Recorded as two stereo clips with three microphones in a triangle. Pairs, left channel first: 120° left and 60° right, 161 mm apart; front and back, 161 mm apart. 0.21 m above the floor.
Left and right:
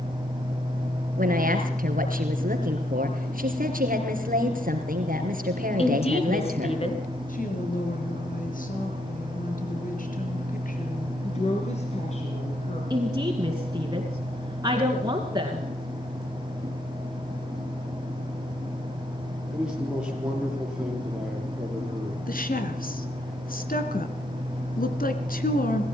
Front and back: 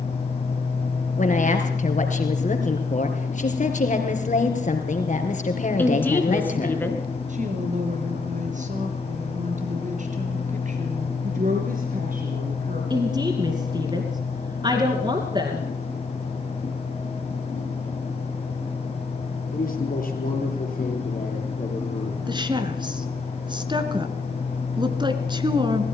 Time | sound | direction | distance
1.2 | a woman speaking | 35° right | 3.5 m
5.8 | a woman speaking | 75° left | 3 m
7.3 | a woman speaking | 145° left | 3.5 m
11.2 | a woman speaking | 160° left | 3.5 m
12.9 | a woman speaking | 120° right | 2.5 m
19.5 | a man speaking | 25° left | 5.5 m
22.3 | a woman speaking | 120° left | 2 m